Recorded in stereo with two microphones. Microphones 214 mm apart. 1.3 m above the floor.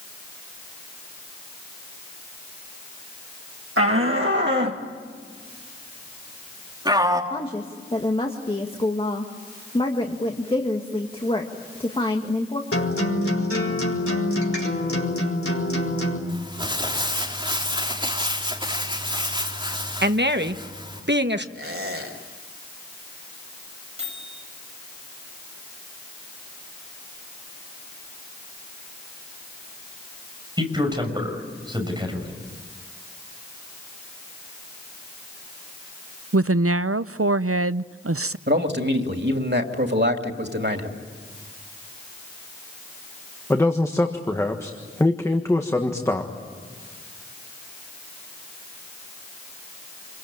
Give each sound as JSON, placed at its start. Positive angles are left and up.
{"t": 3.8, "sound": "a shout", "side_deg": -70, "distance_m": 2.0}
{"t": 7.3, "sound": "a woman speaking", "side_deg": 25, "distance_m": 1.9}
{"t": 12.7, "sound": "a guitar", "side_deg": 80, "distance_m": 4.0}
{"t": 16.3, "sound": "crumpling", "side_deg": -20, "distance_m": 3.0}
{"t": 20.0, "sound": "a woman speaking", "side_deg": -55, "distance_m": 1.2}
{"t": 21.6, "sound": "a squeak", "side_deg": -75, "distance_m": 4.0}
{"t": 24.0, "sound": "a microwave", "side_deg": -30, "distance_m": 7.5}
{"t": 30.6, "sound": "a man speaking", "side_deg": -20, "distance_m": 6.5}
{"t": 36.3, "sound": "a woman speaking", "side_deg": -85, "distance_m": 0.5}
{"t": 38.5, "sound": "a man speaking", "side_deg": -50, "distance_m": 2.5}
{"t": 43.5, "sound": "a man speaking", "side_deg": 15, "distance_m": 1.6}